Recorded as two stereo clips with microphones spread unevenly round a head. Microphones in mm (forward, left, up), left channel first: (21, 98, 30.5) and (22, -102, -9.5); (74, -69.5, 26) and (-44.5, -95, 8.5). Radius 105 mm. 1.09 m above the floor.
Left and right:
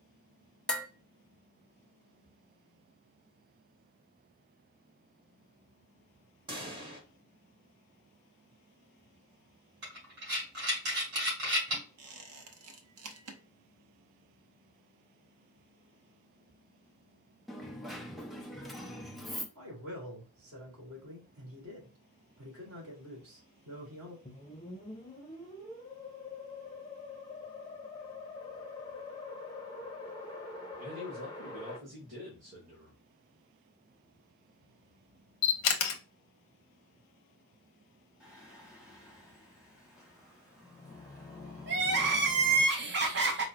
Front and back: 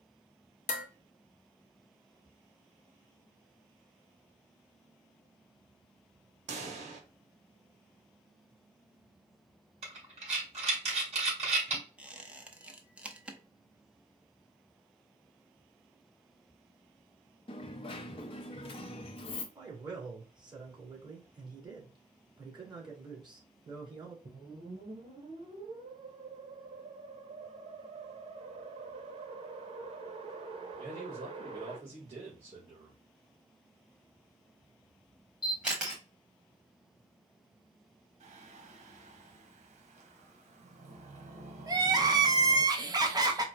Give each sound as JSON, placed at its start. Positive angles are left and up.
{"t": 0.7, "sound": "dishes clattering", "azimuth_deg": 10, "distance_m": 0.6}
{"t": 6.5, "sound": "a pop", "azimuth_deg": -160, "distance_m": 1.0}
{"t": 9.8, "sound": "breathing", "azimuth_deg": -135, "distance_m": 2.5}
{"t": 12.0, "sound": "a squeak", "azimuth_deg": -85, "distance_m": 0.7}
{"t": 17.5, "sound": "a dropped coin", "azimuth_deg": 10, "distance_m": 0.5}
{"t": 19.6, "sound": "a man speaking", "azimuth_deg": -115, "distance_m": 2.0}
{"t": 24.2, "sound": "a whoosh", "azimuth_deg": 170, "distance_m": 0.6}
{"t": 30.8, "sound": "a man speaking", "azimuth_deg": -140, "distance_m": 1.5}
{"t": 35.4, "sound": "a camera shutter", "azimuth_deg": 110, "distance_m": 0.7}
{"t": 38.2, "sound": "singing", "azimuth_deg": -170, "distance_m": 0.9}
{"t": 41.7, "sound": "crying", "azimuth_deg": -115, "distance_m": 0.9}